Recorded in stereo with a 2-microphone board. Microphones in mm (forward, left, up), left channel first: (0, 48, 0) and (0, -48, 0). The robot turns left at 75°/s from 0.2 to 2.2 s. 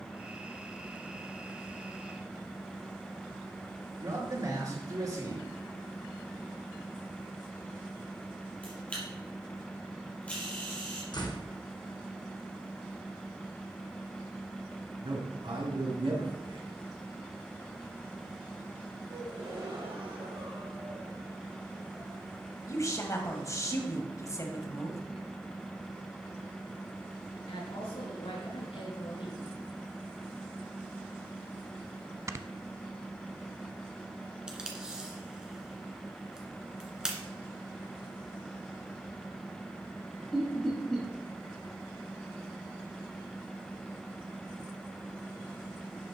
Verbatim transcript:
Drop the mask to a seat. No, I will never. You shut up or I'll shoot you, he said with a move. And also the right one and the left.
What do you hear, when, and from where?
4.0 s a man speaking: 45° right (ahead or behind), 5 m
8.6 s a camera shutter: 15° left (ahead or behind), 4.5 m
11.1 s a door slam: 50° left (ahead or behind), 1.7 m
15.0 s a man speaking: 60° right (ahead or behind), 3 m
19.1 s a gasp: 60° right (ahead or behind), 4 m
22.7 s a woman speaking: 35° left (ahead or behind), 1.6 m
27.5 s a woman speaking: 70° left (ahead or behind), 4.5 m
32.3 s snoring: 35° right (ahead or behind), 0.6 m
34.5 s tape being pulled: 10° right (ahead or behind), 1.9 m
40.3 s laughter: 5° left (ahead or behind), 1.6 m